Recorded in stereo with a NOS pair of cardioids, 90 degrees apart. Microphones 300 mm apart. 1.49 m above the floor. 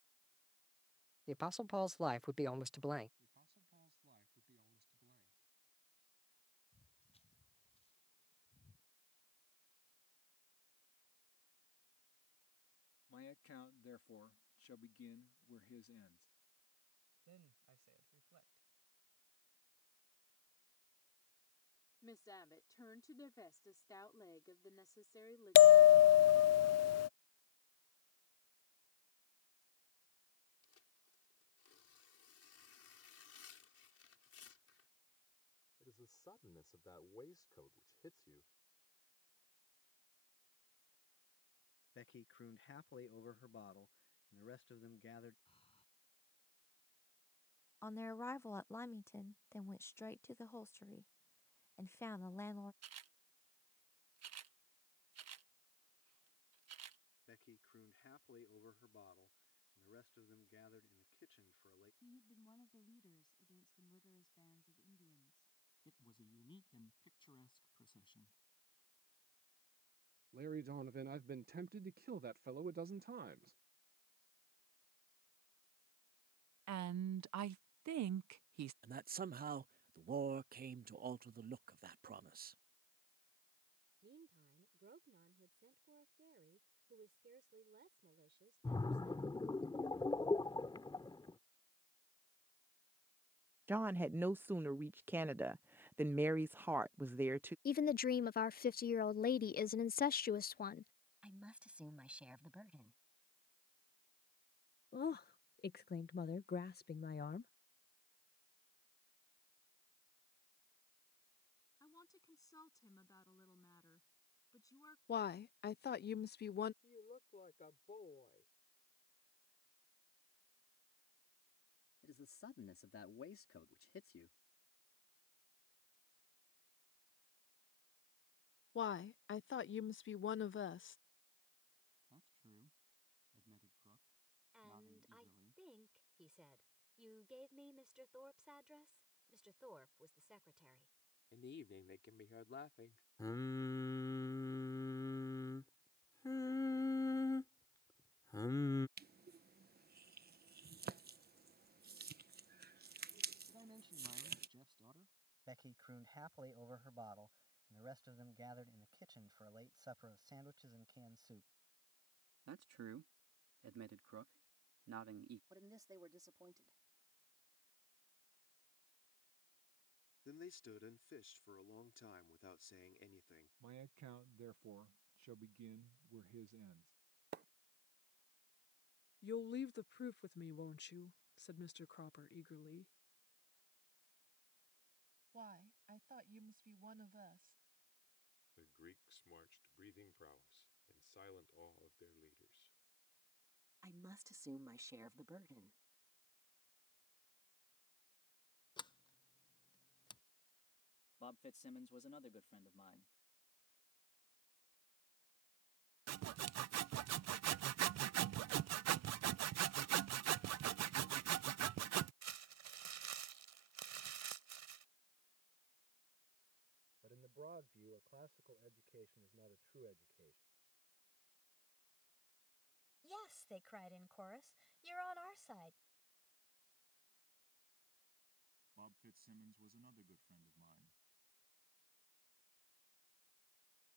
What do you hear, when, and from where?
1.3 s a man speaking: straight ahead
3.2 s a man speaking: 35° right
6.7 s footsteps: 20° left
13.1 s a man speaking: 50° left
17.3 s a man speaking: 70° right
22.0 s a woman speaking: 10° left
25.6 s a bell: 60° left
30.6 s tearing paper: 50° left
35.8 s a man speaking: 10° left
42.0 s a man speaking: 40° left
45.5 s breathing: 20° left
47.8 s a woman speaking: 10° left
52.8 s a camera shutter: 55° right
57.3 s a man speaking: 45° left
62.0 s a woman speaking: 15° left
65.8 s a man speaking: 15° left
70.3 s a man speaking: 35° right
76.7 s a woman speaking: 65° right
78.8 s a man speaking: 30° right
84.0 s a woman speaking: 35° right
88.6 s a splash: 15° left
93.7 s a woman speaking: 5° right
97.7 s a woman speaking: 30° left
101.2 s a woman speaking: 5° right
104.9 s a woman speaking: 35° left
111.8 s a woman speaking: 10° left
115.1 s a woman speaking: 35° left
116.8 s a woman speaking: 25° left
122.0 s a man speaking: 45° left
128.8 s a woman speaking: 40° left
132.1 s a man speaking: 15° right
134.5 s a woman speaking: straight ahead
141.3 s a woman speaking: 35° left
143.2 s singing: 10° left
149.0 s crushing: 30° right
153.5 s a man speaking: 15° right
155.5 s a man speaking: 15° right
162.5 s a man speaking: 60° right
165.5 s a man speaking: 10° right
170.2 s a man speaking: 40° left
173.6 s a man speaking: 65° right
177.3 s a splash: 35° right
179.2 s a woman speaking: 35° left
185.3 s a woman speaking: 30° right
188.6 s a man speaking: 40° left
193.8 s a woman speaking: 10° right
198.8 s a sliding door: 15° left
201.2 s a man speaking: 25° left
206.1 s sawing: 60° right
212.2 s crumpling: 65° right
217.0 s a man speaking: 30° right
223.0 s a woman speaking: straight ahead
228.8 s a man speaking: 30° right